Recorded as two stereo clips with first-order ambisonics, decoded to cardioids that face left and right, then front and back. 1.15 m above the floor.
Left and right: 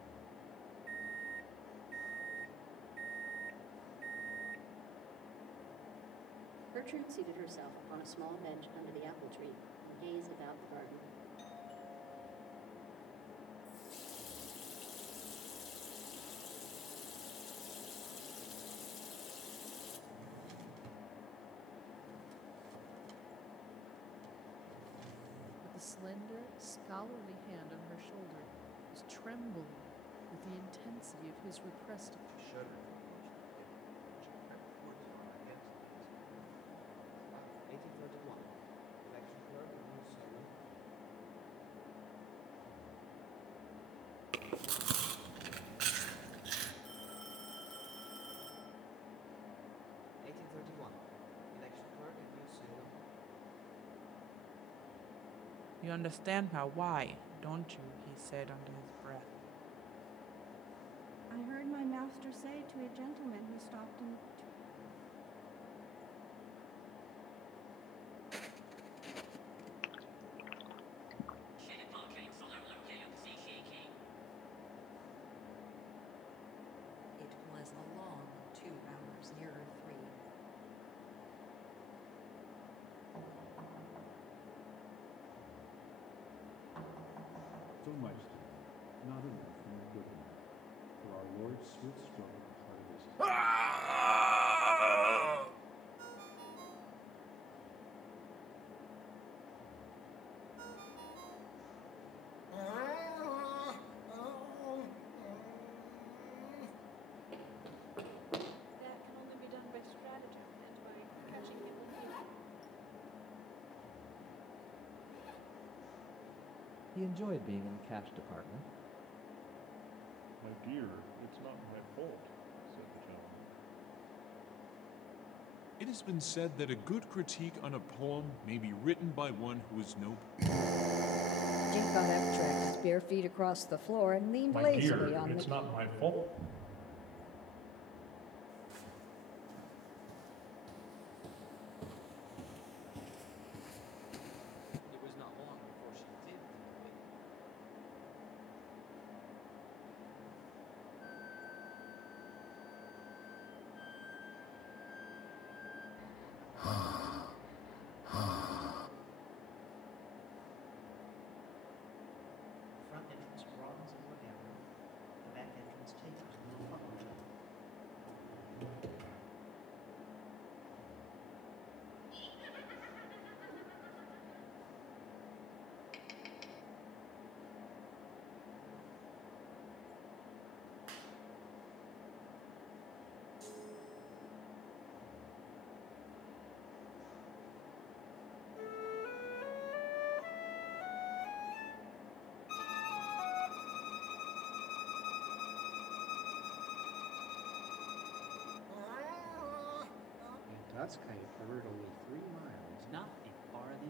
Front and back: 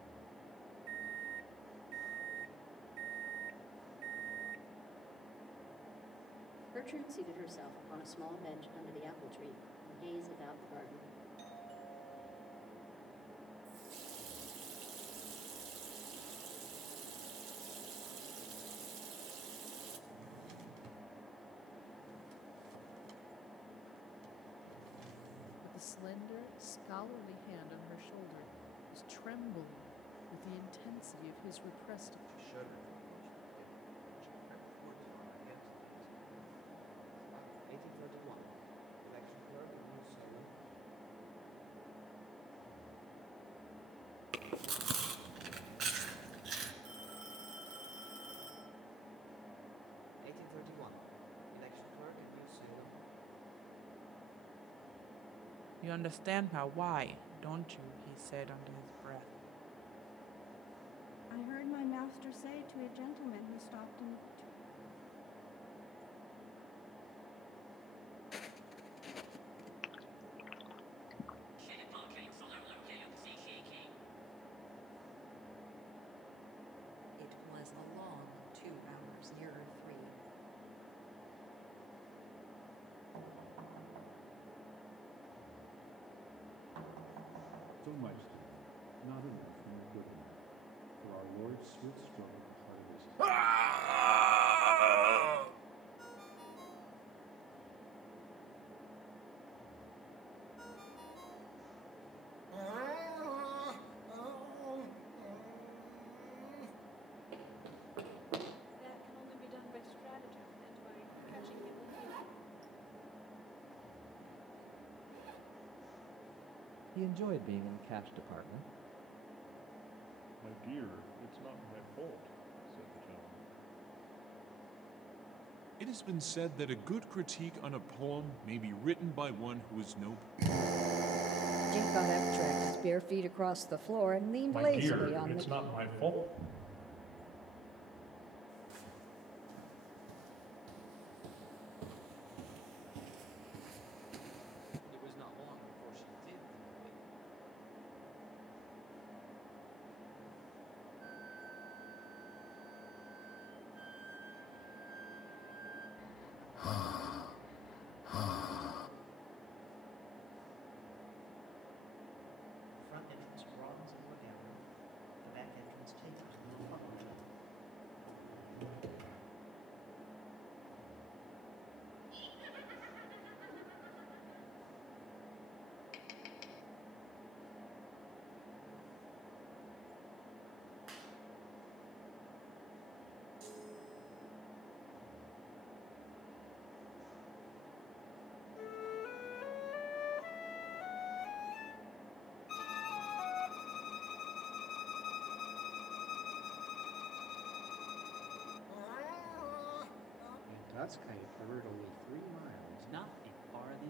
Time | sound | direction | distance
0.9 | a microwave | 150° right | 0.5 m
6.7 | a woman speaking | 95° right | 3.5 m
11.4 | a doorbell | 160° left | 9 m
13.7 | a running tap | 150° left | 3.5 m
20.1 | a drawer | 140° right | 3.5 m
25.6 | a woman speaking | 10° right | 0.9 m
32.3 | a man speaking | 130° right | 6 m
37.6 | a man speaking | 140° left | 3 m
44.3 | chewing | 130° right | 3 m
46.8 | a phone ringing | 165° left | 8.5 m
50.2 | a man speaking | 175° left | 3.5 m
55.8 | a woman speaking | 140° right | 0.8 m
61.3 | a woman speaking | 30° right | 1.6 m
68.3 | footsteps | 20° right | 1.1 m
69.8 | a gasp | 70° left | 0.5 m
71.6 | whispering | 155° right | 5.5 m
77.2 | a woman speaking | 160° left | 3.5 m
83.1 | knocking | 175° left | 5.5 m
87.8 | a man speaking | 140° left | 2 m
93.2 | a scream | 175° right | 1.2 m
96.0 | a ringtone | 90° right | 4 m
102.5 | crying | 120° left | 2.5 m
107.3 | running footsteps | 175° right | 6.5 m
108.7 | a woman speaking | 95° right | 3.5 m
111.1 | a zipper | 150° left | 3 m
117.0 | a man speaking | straight behind | 1.0 m
120.4 | a man speaking | 105° right | 1.4 m
125.8 | a man speaking | 125° left | 0.9 m
130.4 | a drill | 170° right | 6 m
131.7 | a woman speaking | 120° left | 1.1 m
134.5 | a man speaking | 135° right | 6 m
136.2 | an explosion | 140° right | 1.4 m
138.5 | footsteps | 150° right | 4.5 m
144.9 | a man speaking | 110° left | 3 m
151.0 | a flute | 150° left | 5 m
156.0 | breathing | 55° left | 1.8 m
162.8 | a man speaking | straight behind | 7.5 m
166.2 | a drawer | 150° right | 6.5 m
172.1 | laughter | 150° left | 8 m
173.4 | a cat meowing | 115° right | 8 m
175.9 | tapping | 30° left | 1.7 m
180.9 | a clap | 110° right | 9 m
183.4 | a chime | 170° right | 7 m
188.6 | a flute | 55° left | 1.2 m
192.5 | a violin | 55° left | 0.8 m
198.7 | crying | 40° right | 1.6 m
200.5 | a man speaking | 140° right | 2.5 m
202.8 | a man speaking | 145° right | 2.5 m